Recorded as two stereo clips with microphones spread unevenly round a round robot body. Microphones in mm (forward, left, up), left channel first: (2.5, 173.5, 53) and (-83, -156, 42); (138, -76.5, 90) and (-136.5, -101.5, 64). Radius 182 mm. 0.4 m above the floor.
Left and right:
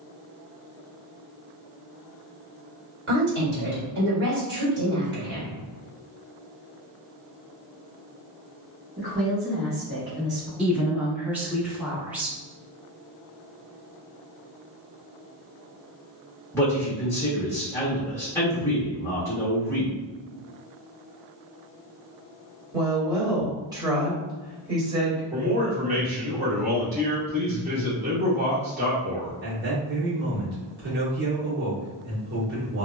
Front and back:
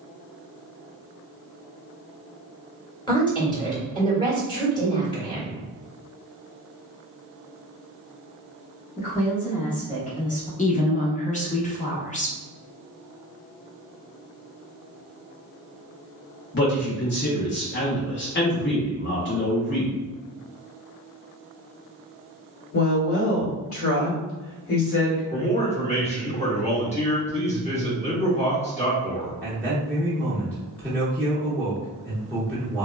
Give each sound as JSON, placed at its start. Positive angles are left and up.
{"t": 3.1, "sound": "a woman speaking", "azimuth_deg": -70, "distance_m": 1.6}
{"t": 9.0, "sound": "a woman speaking", "azimuth_deg": -50, "distance_m": 1.2}
{"t": 10.6, "sound": "a woman speaking", "azimuth_deg": -30, "distance_m": 0.8}
{"t": 16.5, "sound": "a man speaking", "azimuth_deg": -5, "distance_m": 0.9}
{"t": 22.7, "sound": "a woman speaking", "azimuth_deg": -30, "distance_m": 1.5}
{"t": 25.3, "sound": "a man speaking", "azimuth_deg": -55, "distance_m": 1.5}
{"t": 29.4, "sound": "a man speaking", "azimuth_deg": -80, "distance_m": 0.9}